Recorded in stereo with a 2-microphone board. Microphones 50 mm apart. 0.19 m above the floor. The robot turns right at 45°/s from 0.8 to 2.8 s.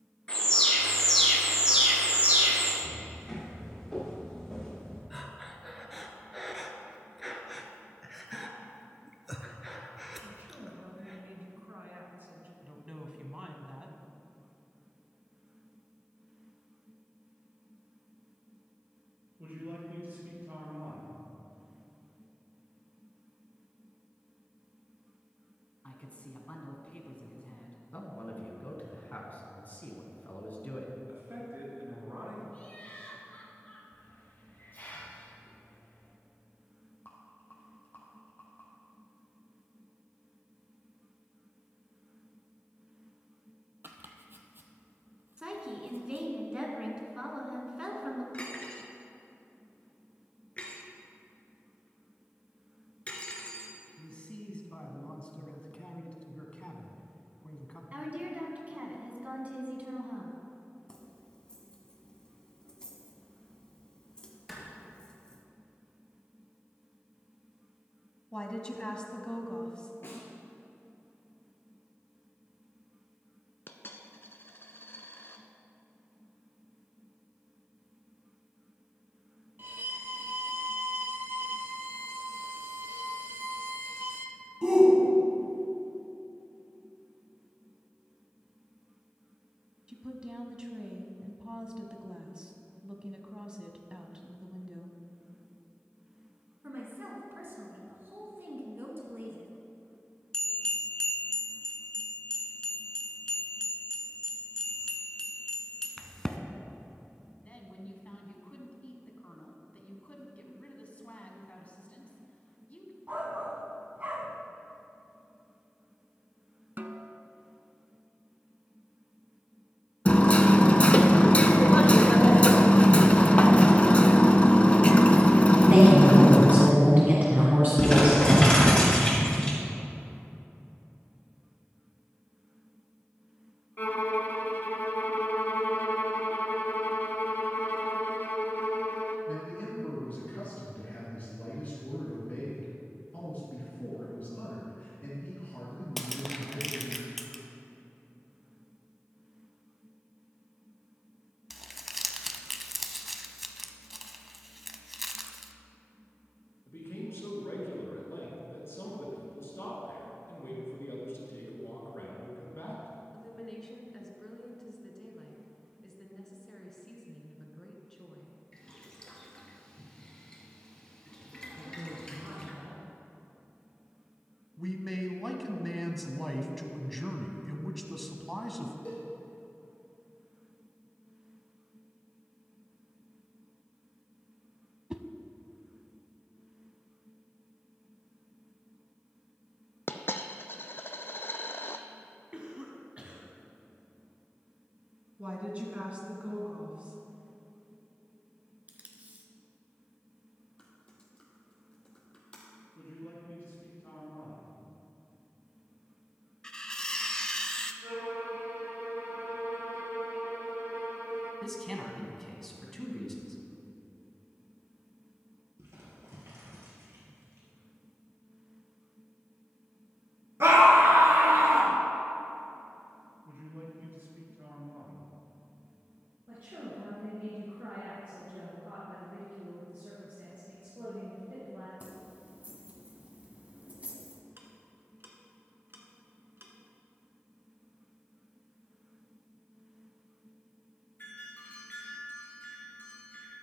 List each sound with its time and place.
0.3 s an alarm: 160° left, 3 m; by 2.7 s 115° right, 3 m
2.8 s footsteps: centre (ahead or behind), 4 m; by 5.0 s 10° left (ahead or behind), 5.5 m
5.1 s breathing: centre (ahead or behind), 1.1 m
10.2 s a woman speaking: 50° right (ahead or behind), 2 m
12.6 s a woman speaking: 20° right (ahead or behind), 1.1 m
19.4 s a man speaking: 45° right (ahead or behind), 3.5 m
25.8 s a man speaking: 30° left (ahead or behind), 1.5 m
27.9 s a man speaking: 40° left (ahead or behind), 1.8 m
31.1 s a man speaking: 55° right (ahead or behind), 3 m
32.5 s laughter: 30° left (ahead or behind), 3 m
33.9 s a hiss: 45° left (ahead or behind), 1.8 m
37.0 s a rattle: 45° left (ahead or behind), 2.5 m
43.8 s chopping: 50° right (ahead or behind), 0.9 m
45.4 s a woman speaking: 20° right (ahead or behind), 1.7 m
48.3 s cutlery clinking: 30° left (ahead or behind), 1.5 m
54.0 s a man speaking: 25° left (ahead or behind), 1.2 m
57.9 s a woman speaking: 35° right (ahead or behind), 1.8 m
60.9 s keys jangling: 20° left (ahead or behind), 1.1 m
64.5 s a clap: centre (ahead or behind), 3.5 m
68.3 s a woman speaking: 20° left (ahead or behind), 1.0 m
70.0 s a snare drum: 55° left (ahead or behind), 2.5 m
73.7 s a dropped coin: 50° left (ahead or behind), 0.8 m
79.6 s a violin: 45° right (ahead or behind), 0.9 m
84.6 s a shout: 20° right (ahead or behind), 1.1 m
89.9 s a woman speaking: 20° right (ahead or behind), 1.0 m
96.6 s a woman speaking: 50° right (ahead or behind), 2.5 m
100.3 s a bell: 15° left (ahead or behind), 0.9 m
106.0 s a crack: 10° left (ahead or behind), 0.8 m
107.4 s a woman speaking: 30° left (ahead or behind), 1.4 m
113.1 s a shout: 35° right (ahead or behind), 1.3 m
116.8 s a snare drum: 45° right (ahead or behind), 0.5 m
120.0 s hammering: 30° left (ahead or behind), 0.6 m
125.7 s a woman speaking: 40° right (ahead or behind), 1.5 m
127.8 s crumpling: 20° left (ahead or behind), 3.5 m
133.8 s a violin: 45° left (ahead or behind), 0.8 m
139.3 s a man speaking: 35° left (ahead or behind), 2.5 m
146.0 s crushing: centre (ahead or behind), 0.9 m
151.5 s crumpling: 5° right (ahead or behind), 0.7 m
156.7 s a man speaking: 60° left (ahead or behind), 3 m
163.1 s a woman speaking: 10° left (ahead or behind), 2 m
168.5 s boiling: 15° left (ahead or behind), 1.8 m
171.5 s a woman speaking: 55° right (ahead or behind), 1.9 m
174.6 s a man speaking: centre (ahead or behind), 1.0 m
178.8 s a cowbell: 30° left (ahead or behind), 4 m
184.9 s a whoosh: 15° right (ahead or behind), 0.5 m
189.9 s a dropped coin: 50° left (ahead or behind), 0.7 m
192.3 s a cough: 25° right (ahead or behind), 1.1 m
195.2 s a woman speaking: 30° right (ahead or behind), 2 m
198.7 s tape being pulled: 35° right (ahead or behind), 1.1 m
200.6 s typing on a keyboard: 20° left (ahead or behind), 2.5 m
202.8 s a man speaking: 50° left (ahead or behind), 2.5 m
206.4 s cutlery clinking: 15° left (ahead or behind), 0.6 m
207.8 s a violin: 60° right (ahead or behind), 2.5 m
211.4 s a man speaking: 10° left (ahead or behind), 1.8 m
215.6 s crumpling: 75° right (ahead or behind), 3 m
220.4 s a scream: 65° right (ahead or behind), 2.5 m
223.2 s a man speaking: 50° right (ahead or behind), 2.5 m
226.3 s a woman speaking: 55° right (ahead or behind), 2.5 m
231.8 s keys jangling: 30° right (ahead or behind), 1.2 m
234.4 s ticking: 55° right (ahead or behind), 1.4 m
241.0 s a doorbell: 40° left (ahead or behind), 4 m